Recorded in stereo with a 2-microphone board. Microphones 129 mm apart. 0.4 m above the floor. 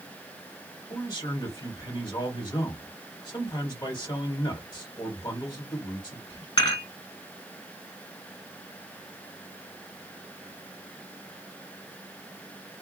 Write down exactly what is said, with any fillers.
Horace earned a few pennies all his own, sometimes by selling nuts or bundles of the roots of peat.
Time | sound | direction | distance
0.9 | a man speaking | 35° left (ahead or behind) | 2 m
6.6 | dishes clattering | 40° left (ahead or behind) | 3 m